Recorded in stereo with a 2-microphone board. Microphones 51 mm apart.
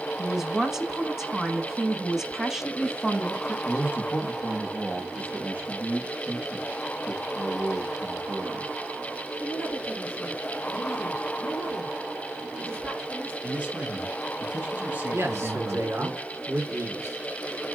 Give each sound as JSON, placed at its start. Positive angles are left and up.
{"t": 0.2, "sound": "a man speaking", "side_deg": -5, "distance_m": 1.1}
{"t": 3.6, "sound": "a man speaking", "side_deg": -35, "distance_m": 3.0}
{"t": 9.4, "sound": "a woman speaking", "side_deg": -35, "distance_m": 4.0}
{"t": 13.4, "sound": "a man speaking", "side_deg": -30, "distance_m": 1.7}
{"t": 15.1, "sound": "a man speaking", "side_deg": -55, "distance_m": 1.9}